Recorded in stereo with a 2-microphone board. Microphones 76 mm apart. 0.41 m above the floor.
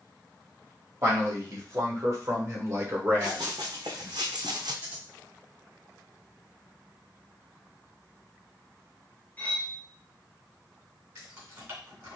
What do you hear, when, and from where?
1.0 s a man speaking: 40° right (ahead or behind), 1.9 m; by 4.2 s 10° right (ahead or behind), 1.4 m
3.2 s running footsteps: 60° right (ahead or behind), 1.7 m; by 4.7 s 70° right (ahead or behind), 1.0 m
4.8 s scissors: 25° right (ahead or behind), 3 m
9.4 s cutlery clinking: 20° left (ahead or behind), 1.2 m
11.2 s keys jangling: 35° right (ahead or behind), 2.5 m